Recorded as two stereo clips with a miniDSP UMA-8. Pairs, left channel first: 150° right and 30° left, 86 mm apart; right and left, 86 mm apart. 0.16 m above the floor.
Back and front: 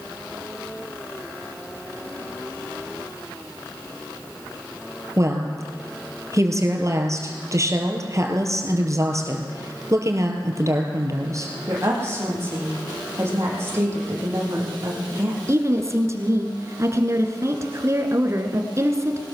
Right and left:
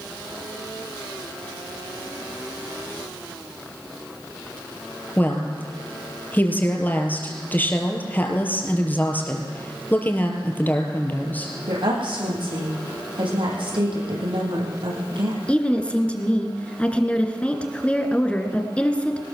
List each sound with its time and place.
5.2 s a woman speaking: 25° right, 3.5 m
11.7 s a woman speaking: 85° left, 7.5 m
15.5 s a woman speaking: 15° right, 2.5 m